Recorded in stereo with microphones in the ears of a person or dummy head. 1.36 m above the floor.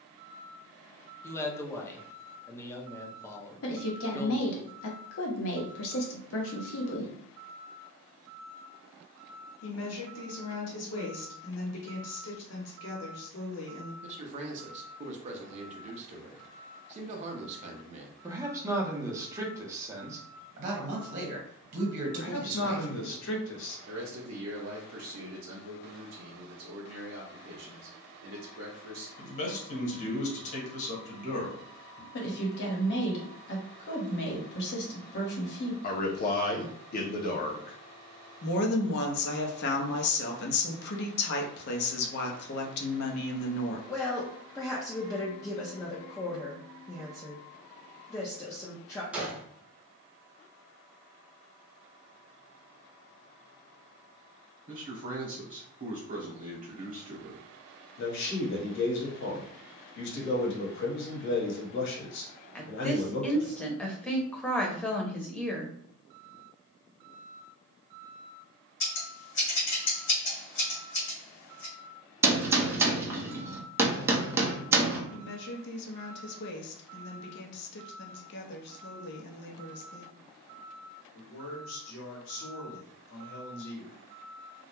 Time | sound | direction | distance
1.2 | a man speaking | 15° left (ahead or behind) | 0.6 m
3.6 | a woman speaking | 75° left (ahead or behind) | 0.8 m
9.6 | a woman speaking | 75° left (ahead or behind) | 0.9 m
14.0 | a man speaking | 40° right (ahead or behind) | 0.6 m
18.2 | a man speaking | 15° right (ahead or behind) | 0.6 m
20.6 | a man speaking | 40° right (ahead or behind) | 1.1 m
22.1 | a man speaking | 65° left (ahead or behind) | 0.9 m
23.9 | a man speaking | 70° right (ahead or behind) | 0.6 m
29.2 | a man speaking | 40° left (ahead or behind) | 1.3 m
32.1 | a woman speaking | 60° left (ahead or behind) | 1.1 m
35.8 | a man speaking | 55° left (ahead or behind) | 0.5 m
38.4 | a woman speaking | 55° left (ahead or behind) | 0.6 m
43.9 | a woman speaking | 20° left (ahead or behind) | 0.6 m
49.1 | a gunshot | 10° right (ahead or behind) | 0.7 m
54.7 | a man speaking | 35° right (ahead or behind) | 0.8 m
58.0 | a man speaking | 60° left (ahead or behind) | 1.1 m
62.5 | a woman speaking | 10° left (ahead or behind) | 0.6 m
68.8 | scissors | 60° left (ahead or behind) | 1.0 m
72.2 | a gunshot | 15° right (ahead or behind) | 0.6 m
75.1 | a woman speaking | 60° left (ahead or behind) | 0.6 m
81.1 | a man speaking | 75° left (ahead or behind) | 1.0 m